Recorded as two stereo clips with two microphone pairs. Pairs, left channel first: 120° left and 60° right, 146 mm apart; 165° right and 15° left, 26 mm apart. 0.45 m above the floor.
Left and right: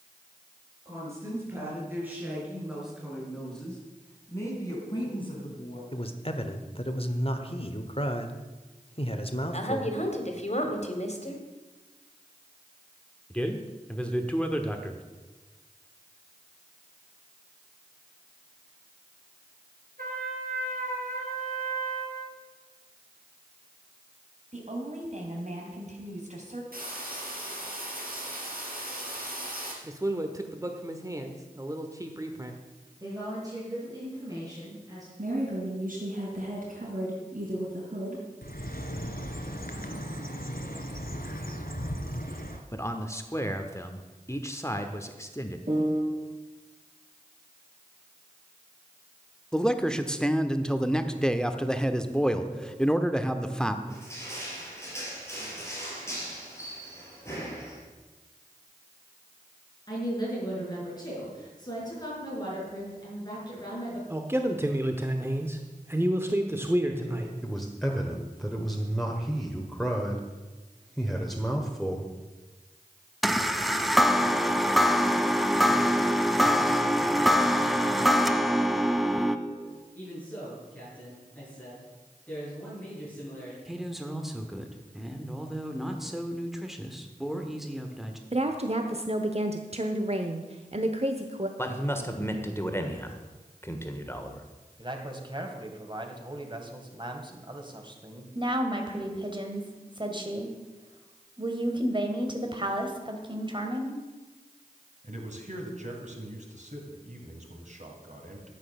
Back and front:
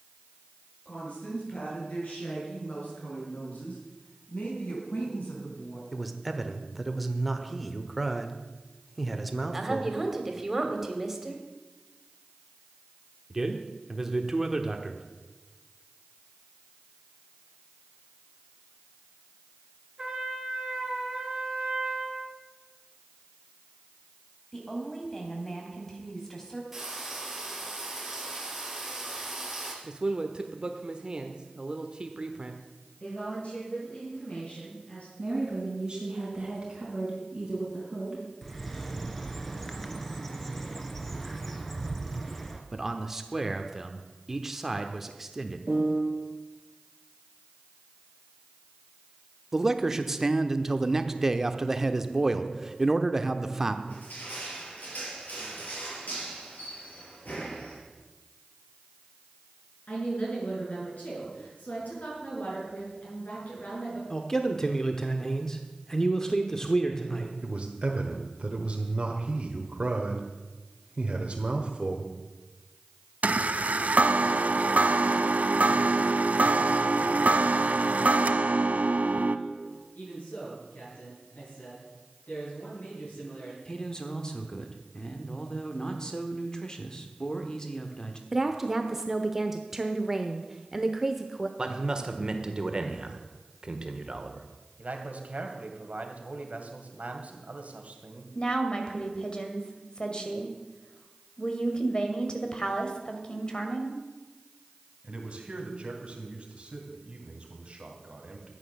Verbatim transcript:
Constance patted their shaggy, mouse colored noses, made the acquaintance of the boy. It was evident that it was not he who cried. He had his mouth I'll full. I'll have you hunted if you want me to, mister. He did, and visited two other doctors. The only thing a man continues to search. Miss Winwood took the book from his hands, a little cheap reprint. They volunteered little information, as Mary women usually have the head covered, either with a hood. But on the square of them, each side was extended. The liquor should stand until the next day after the head is boiled, in order to have the fat. I knew Living would remember too, so I took off my waterproof and wrapped it around my... Oh, give them to me, Lieutenant Haynes, and you will sleep the sweeter tonight. It was evident that it was not he who cried. He had his mouth full. Even so, Captain, I said, there is one major similarity. Potatoes are also good, and although not so nutritious or easy of digestion. But after that, the snow began to turn to rain, and the crazy coil. But he must have meant to do it anyhow, continued Oliver. He likewise carefully provided holy vessels, lamps, and other such things. Now, my pretty pigeons, said she, will you convey me to the palace of King Charming? And it was here that Jefferson used to sit in the evenings when the shop got empty.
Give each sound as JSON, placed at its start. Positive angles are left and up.
{"t": 0.8, "sound": "a woman speaking", "azimuth_deg": -130, "distance_m": 7.0}
{"t": 5.9, "sound": "a man speaking", "azimuth_deg": 100, "distance_m": 1.2}
{"t": 9.5, "sound": "a woman speaking", "azimuth_deg": 90, "distance_m": 2.0}
{"t": 13.3, "sound": "a man speaking", "azimuth_deg": 55, "distance_m": 1.0}
{"t": 20.0, "sound": "a trumpet", "azimuth_deg": -60, "distance_m": 3.0}
{"t": 24.5, "sound": "a woman speaking", "azimuth_deg": -90, "distance_m": 3.5}
{"t": 26.7, "sound": "frying", "azimuth_deg": -65, "distance_m": 3.5}
{"t": 29.8, "sound": "a man speaking", "azimuth_deg": -5, "distance_m": 1.0}
{"t": 33.0, "sound": "a woman speaking", "azimuth_deg": -125, "distance_m": 6.5}
{"t": 35.2, "sound": "a woman speaking", "azimuth_deg": -40, "distance_m": 3.5}
{"t": 38.4, "sound": "a bird", "azimuth_deg": 115, "distance_m": 1.3}
{"t": 42.7, "sound": "a man speaking", "azimuth_deg": 75, "distance_m": 0.8}
{"t": 45.7, "sound": "a piano", "azimuth_deg": -30, "distance_m": 3.5}
{"t": 49.5, "sound": "a man speaking", "azimuth_deg": 50, "distance_m": 0.7}
{"t": 53.9, "sound": "crushing", "azimuth_deg": -165, "distance_m": 4.5}
{"t": 59.9, "sound": "a woman speaking", "azimuth_deg": -175, "distance_m": 6.0}
{"t": 64.1, "sound": "a man speaking", "azimuth_deg": -115, "distance_m": 0.9}
{"t": 67.4, "sound": "a man speaking", "azimuth_deg": 35, "distance_m": 1.3}
{"t": 73.2, "sound": "a chime", "azimuth_deg": 30, "distance_m": 0.6}
{"t": 80.0, "sound": "a man speaking", "azimuth_deg": -160, "distance_m": 8.0}
{"t": 83.7, "sound": "a man speaking", "azimuth_deg": -145, "distance_m": 1.2}
{"t": 88.3, "sound": "a woman speaking", "azimuth_deg": -55, "distance_m": 0.9}
{"t": 91.6, "sound": "a man speaking", "azimuth_deg": 55, "distance_m": 1.6}
{"t": 94.8, "sound": "a man speaking", "azimuth_deg": -5, "distance_m": 2.0}
{"t": 98.3, "sound": "a woman speaking", "azimuth_deg": -110, "distance_m": 2.0}
{"t": 105.0, "sound": "a man speaking", "azimuth_deg": -25, "distance_m": 2.5}